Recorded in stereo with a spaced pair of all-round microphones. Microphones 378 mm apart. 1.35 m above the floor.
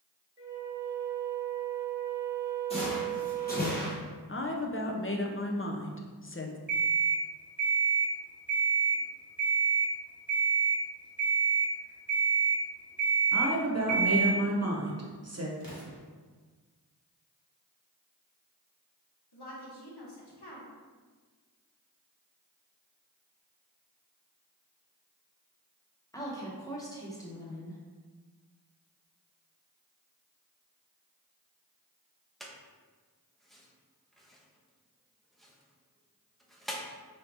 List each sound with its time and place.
0.4 s a flute: 30° right (ahead or behind), 1.2 m
2.7 s footsteps: 15° left (ahead or behind), 1.8 m; by 4.0 s 25° left (ahead or behind), 1.6 m
4.3 s a woman speaking: 30° left (ahead or behind), 0.6 m
6.7 s an alarm clock: 25° right (ahead or behind), 1.2 m
13.3 s a woman speaking: 40° right (ahead or behind), 1.0 m
15.6 s an explosion: 55° left (ahead or behind), 1.1 m
19.3 s a woman speaking: 70° left (ahead or behind), 1.1 m
26.1 s a woman speaking: 10° left (ahead or behind), 1.2 m
32.4 s a squeak: centre (ahead or behind), 0.6 m